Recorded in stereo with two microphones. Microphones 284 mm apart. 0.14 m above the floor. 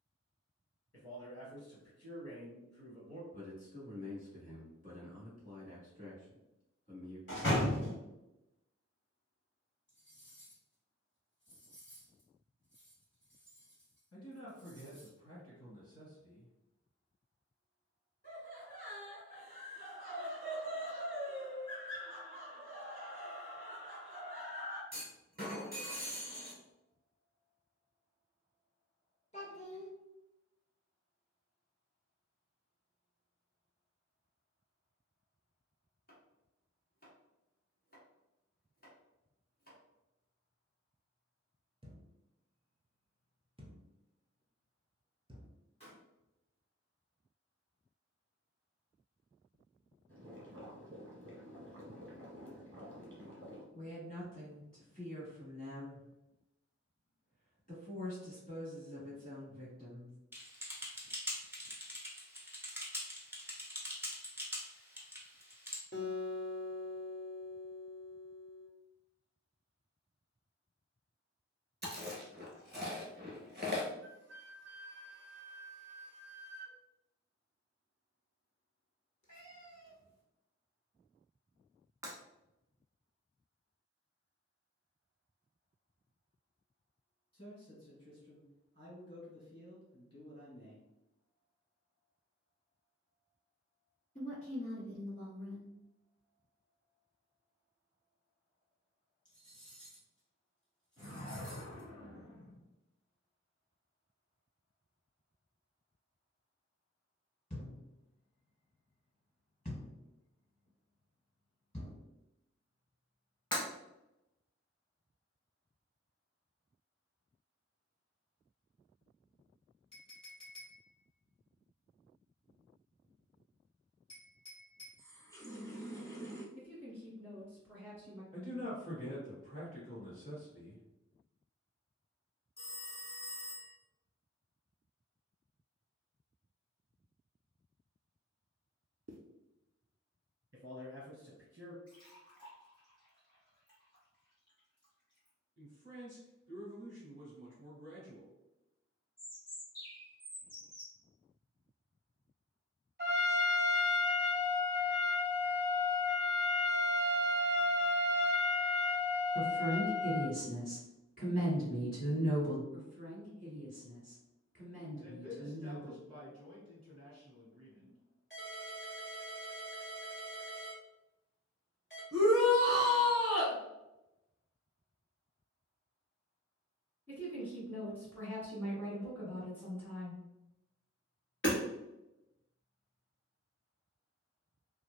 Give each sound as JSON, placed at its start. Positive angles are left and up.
{"t": 0.9, "sound": "a man speaking", "side_deg": 55, "distance_m": 1.8}
{"t": 3.3, "sound": "a man speaking", "side_deg": 30, "distance_m": 1.5}
{"t": 7.3, "sound": "a door slam", "side_deg": 45, "distance_m": 1.2}
{"t": 9.9, "sound": "cutlery clinking", "side_deg": 40, "distance_m": 1.7}
{"t": 14.1, "sound": "a man speaking", "side_deg": 55, "distance_m": 2.0}
{"t": 18.2, "sound": "laughter", "side_deg": -30, "distance_m": 1.5}
{"t": 24.9, "sound": "a clunk", "side_deg": -35, "distance_m": 1.1}
{"t": 29.3, "sound": "a child speaking", "side_deg": 25, "distance_m": 1.1}
{"t": 36.1, "sound": "chopping", "side_deg": 35, "distance_m": 1.2}
{"t": 41.8, "sound": "a thud", "side_deg": -20, "distance_m": 0.6}
{"t": 45.8, "sound": "a pop", "side_deg": 20, "distance_m": 1.8}
{"t": 50.1, "sound": "boiling", "side_deg": -45, "distance_m": 1.3}
{"t": 53.8, "sound": "a woman speaking", "side_deg": 30, "distance_m": 1.3}
{"t": 60.3, "sound": "typing on a keyboard", "side_deg": -10, "distance_m": 0.6}
{"t": 65.9, "sound": "a guitar", "side_deg": 40, "distance_m": 0.8}
{"t": 71.8, "sound": "chewing", "side_deg": -35, "distance_m": 0.6}
{"t": 74.0, "sound": "a flute", "side_deg": -60, "distance_m": 0.6}
{"t": 79.2, "sound": "a cat meowing", "side_deg": 75, "distance_m": 1.1}
{"t": 82.0, "sound": "breaking glass", "side_deg": -10, "distance_m": 0.8}
{"t": 87.3, "sound": "a man speaking", "side_deg": 20, "distance_m": 1.9}
{"t": 94.2, "sound": "a woman speaking", "side_deg": 25, "distance_m": 1.1}
{"t": 99.2, "sound": "cutlery clinking", "side_deg": 15, "distance_m": 1.7}
{"t": 101.0, "sound": "a whoosh", "side_deg": 40, "distance_m": 2.0}
{"t": 107.5, "sound": "a thud", "side_deg": 20, "distance_m": 1.7}
{"t": 113.5, "sound": "breaking glass", "side_deg": 15, "distance_m": 1.7}
{"t": 119.9, "sound": "a clink", "side_deg": 20, "distance_m": 1.0}
{"t": 125.0, "sound": "a running tap", "side_deg": 10, "distance_m": 0.7}
{"t": 126.5, "sound": "a woman speaking", "side_deg": 5, "distance_m": 1.9}
{"t": 128.3, "sound": "a man speaking", "side_deg": 25, "distance_m": 1.9}
{"t": 132.6, "sound": "a phone ringing", "side_deg": 30, "distance_m": 0.8}
{"t": 139.1, "sound": "a zipper", "side_deg": -60, "distance_m": 0.6}
{"t": 140.5, "sound": "a man speaking", "side_deg": -40, "distance_m": 1.4}
{"t": 141.9, "sound": "a splash", "side_deg": 15, "distance_m": 1.4}
{"t": 145.6, "sound": "a man speaking", "side_deg": -25, "distance_m": 1.4}
{"t": 149.2, "sound": "a bird", "side_deg": 30, "distance_m": 1.6}
{"t": 153.0, "sound": "a trumpet", "side_deg": -35, "distance_m": 0.6}
{"t": 159.3, "sound": "a woman speaking", "side_deg": 30, "distance_m": 2.0}
{"t": 162.7, "sound": "a woman speaking", "side_deg": -25, "distance_m": 1.1}
{"t": 165.0, "sound": "a man speaking", "side_deg": 5, "distance_m": 1.5}
{"t": 168.3, "sound": "a ringtone", "side_deg": 40, "distance_m": 1.7}
{"t": 172.1, "sound": "a shout", "side_deg": 0, "distance_m": 1.8}
{"t": 177.1, "sound": "a woman speaking", "side_deg": 5, "distance_m": 1.4}
{"t": 181.4, "sound": "hammering", "side_deg": 45, "distance_m": 1.2}